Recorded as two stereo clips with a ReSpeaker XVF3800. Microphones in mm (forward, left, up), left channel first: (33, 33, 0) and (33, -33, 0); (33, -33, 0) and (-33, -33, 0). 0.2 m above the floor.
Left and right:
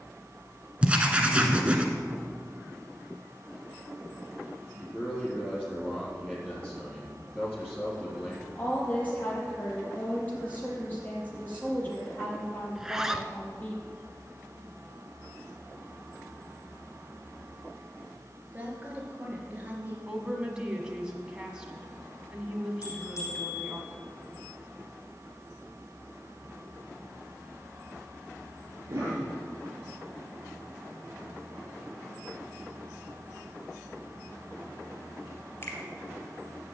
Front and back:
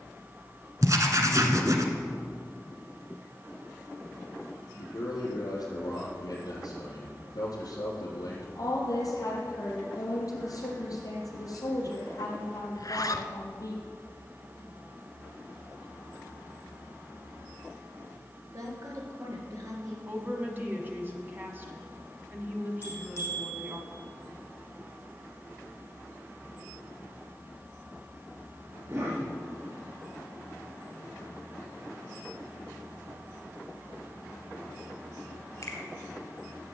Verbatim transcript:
She thoroughly grasped the wrong he had done so in, and felt herself to blame. All this had occurred owing to the circumstance of the soldier having found water on the beach. I've got a corner behind the... Over Medea Jason cast her, and he lifted her toward the ark.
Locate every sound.
0.8 s writing: 155° right, 1.5 m
4.8 s a man speaking: 20° left, 4 m
8.6 s a woman speaking: 30° left, 5 m
12.8 s a zipper: 5° right, 0.8 m
18.5 s a woman speaking: 150° right, 3.5 m
20.1 s a woman speaking: 150° right, 1.6 m
22.8 s a bell: 50° left, 5.5 m
28.7 s a cough: 125° right, 4.5 m
35.6 s a finger snap: 40° left, 3 m